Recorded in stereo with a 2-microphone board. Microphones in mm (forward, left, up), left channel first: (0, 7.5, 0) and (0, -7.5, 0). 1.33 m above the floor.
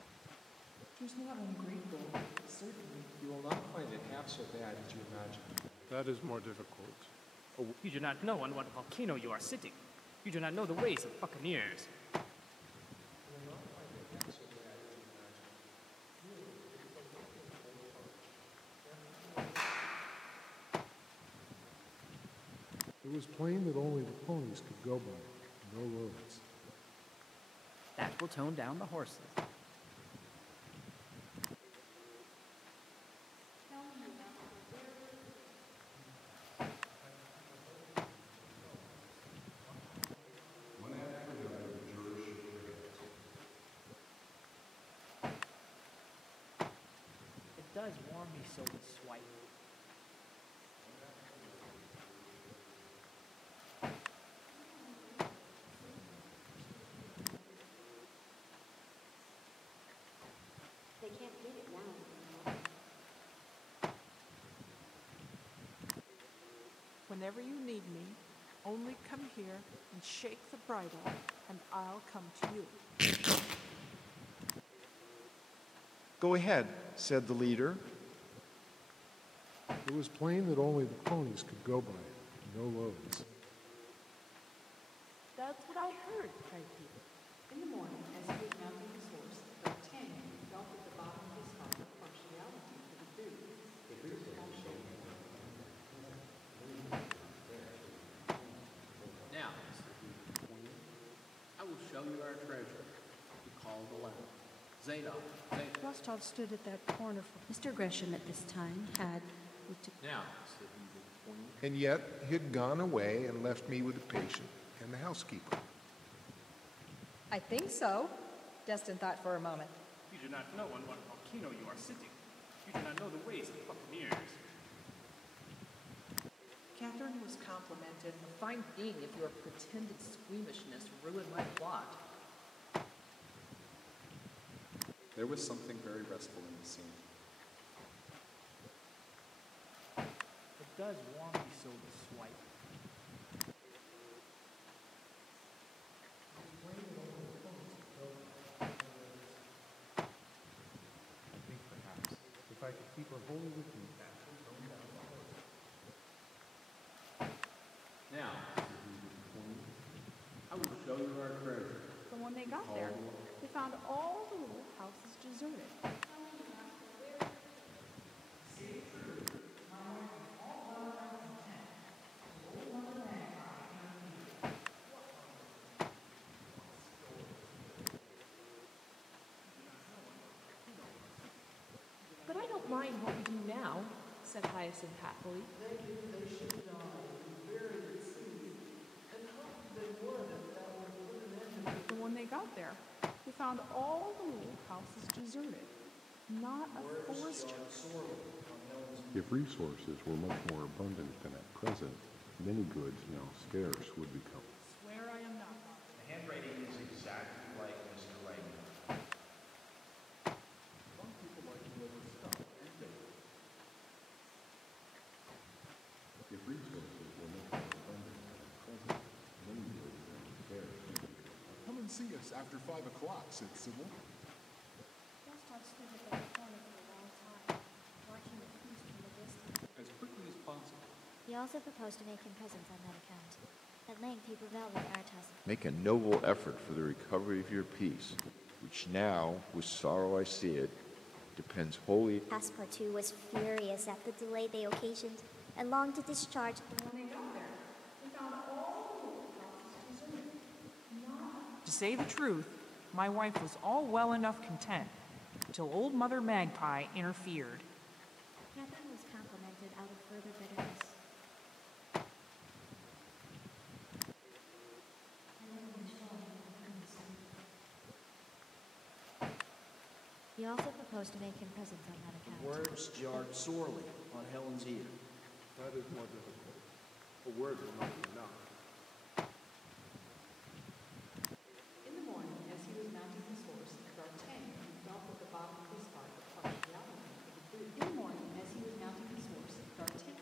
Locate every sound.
1.0 s a woman speaking: 70° left (ahead or behind), 3 m
3.2 s a man speaking: 65° left (ahead or behind), 2.5 m
5.9 s a woman speaking: 45° right (ahead or behind), 0.5 m
7.8 s a man speaking: 35° right (ahead or behind), 0.6 m
13.2 s a man speaking: 40° right (ahead or behind), 5.5 m
19.6 s a clap: 5° left (ahead or behind), 6.5 m
23.0 s a man speaking: 10° right (ahead or behind), 0.6 m
28.0 s a man speaking: 5° left (ahead or behind), 0.6 m
33.7 s a woman speaking: 35° right (ahead or behind), 3 m
35.8 s a man speaking: 20° right (ahead or behind), 5.5 m
40.8 s a man speaking: 50° right (ahead or behind), 8.5 m
47.6 s a man speaking: 75° left (ahead or behind), 1.3 m
50.8 s a man speaking: 30° right (ahead or behind), 9 m
54.4 s a woman speaking: 85° left, 9.5 m
61.0 s a woman speaking: 85° right, 2.5 m
67.1 s a woman speaking: centre (ahead or behind), 0.6 m
73.0 s tearing paper: 55° right (ahead or behind), 0.8 m
76.2 s a man speaking: 35° left (ahead or behind), 0.6 m
79.9 s a man speaking: 60° right (ahead or behind), 0.6 m
85.4 s a woman speaking: 75° right (ahead or behind), 1.1 m
87.5 s a woman speaking: 70° left (ahead or behind), 4.5 m
93.9 s a man speaking: 30° left (ahead or behind), 4 m
99.3 s a man speaking: 30° left (ahead or behind), 2.5 m
105.8 s a woman speaking: 55° left (ahead or behind), 0.6 m
107.5 s a woman speaking: 50° left (ahead or behind), 1.1 m
110.0 s a man speaking: 70° left (ahead or behind), 2 m
111.6 s a man speaking: 35° right (ahead or behind), 0.8 m
117.3 s a woman speaking: 45° left (ahead or behind), 0.8 m
120.1 s a man speaking: 55° left (ahead or behind), 2.5 m
126.8 s a woman speaking: 40° left (ahead or behind), 2.5 m
128.2 s a woman speaking: 60° left (ahead or behind), 1.9 m
135.2 s a man speaking: 10° left (ahead or behind), 1.7 m
140.6 s a man speaking: 50° right (ahead or behind), 1.3 m
146.3 s a man speaking: 30° right (ahead or behind), 7 m
151.3 s a man speaking: 10° right (ahead or behind), 1.4 m
154.0 s a man speaking: 55° right (ahead or behind), 5.5 m
158.1 s a man speaking: 10° left (ahead or behind), 2.5 m
162.1 s a woman speaking: 80° right, 1.1 m
166.1 s a woman speaking: 60° left (ahead or behind), 5 m
168.4 s a woman speaking: 65° left (ahead or behind), 8.5 m
174.8 s a man speaking: 70° left (ahead or behind), 6 m
179.4 s a man speaking: 70° left (ahead or behind), 3 m
182.3 s a woman speaking: 70° right (ahead or behind), 1.2 m
185.6 s a woman speaking: 5° left (ahead or behind), 6.5 m
191.9 s a woman speaking: 10° left (ahead or behind), 0.9 m
196.6 s a man speaking: 80° left, 5 m
199.1 s a man speaking: 50° right (ahead or behind), 0.7 m
204.5 s a woman speaking: 40° left (ahead or behind), 1.9 m
206.0 s a man speaking: 65° left (ahead or behind), 6 m
211.0 s a man speaking: 50° left (ahead or behind), 2.5 m
216.3 s a man speaking: 80° left, 2.5 m
221.7 s a man speaking: 35° left (ahead or behind), 1.6 m
225.3 s a woman speaking: 55° left (ahead or behind), 2.5 m
229.8 s a man speaking: 25° right (ahead or behind), 1.8 m
231.3 s a woman speaking: 50° left (ahead or behind), 0.7 m
235.5 s a man speaking: 40° left (ahead or behind), 0.6 m
242.3 s a woman speaking: 15° left (ahead or behind), 0.8 m
246.7 s a woman speaking: 60° right (ahead or behind), 7 m
251.7 s a woman speaking: 45° right (ahead or behind), 0.6 m
258.5 s a woman speaking: 25° right (ahead or behind), 1.6 m
265.4 s a woman speaking: 30° left (ahead or behind), 9.5 m
270.4 s a woman speaking: 70° right (ahead or behind), 1.2 m
272.3 s a man speaking: 20° left (ahead or behind), 1.7 m
275.6 s a woman speaking: 60° left (ahead or behind), 1.4 m
281.9 s a woman speaking: 65° left (ahead or behind), 5 m
287.8 s a woman speaking: 75° left (ahead or behind), 4 m